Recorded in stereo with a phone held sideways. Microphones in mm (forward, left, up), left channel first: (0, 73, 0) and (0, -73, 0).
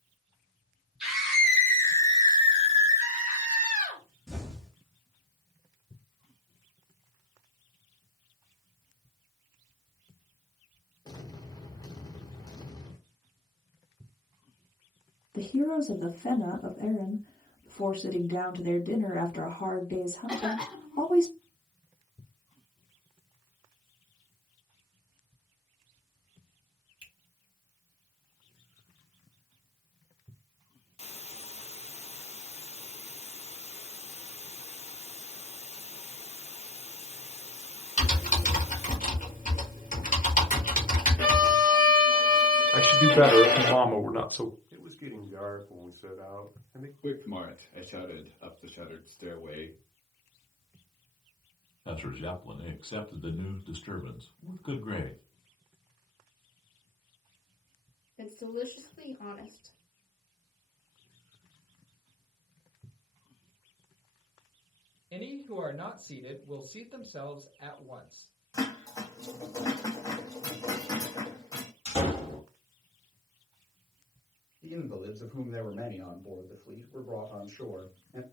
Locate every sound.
1.0 s a scream: 5° right (ahead or behind), 1.4 m; by 4.0 s 75° left (ahead or behind), 1.5 m
4.3 s an explosion: centre (ahead or behind), 0.7 m
11.1 s an explosion: 30° left (ahead or behind), 0.5 m
15.3 s a woman speaking: 75° left (ahead or behind), 1.1 m
20.3 s a cough: 5° right (ahead or behind), 0.9 m
27.0 s a finger snap: 35° left (ahead or behind), 1.6 m
31.0 s a hiss: 45° left (ahead or behind), 0.6 m
38.0 s typing on a keyboard: 65° left (ahead or behind), 1.0 m
41.2 s a violin: 10° left (ahead or behind), 1.2 m
42.7 s a man speaking: 10° left (ahead or behind), 0.5 m
44.7 s a man speaking: 20° right (ahead or behind), 0.5 m
47.0 s a man speaking: 65° left (ahead or behind), 1.0 m
51.9 s a man speaking: 35° left (ahead or behind), 0.7 m
58.2 s a woman speaking: 75° left (ahead or behind), 0.8 m
65.1 s a woman speaking: 40° right (ahead or behind), 0.7 m
68.5 s dishes clattering: 25° left (ahead or behind), 1.0 m
71.8 s a door slam: 35° left (ahead or behind), 1.6 m
74.6 s a man speaking: 20° right (ahead or behind), 1.3 m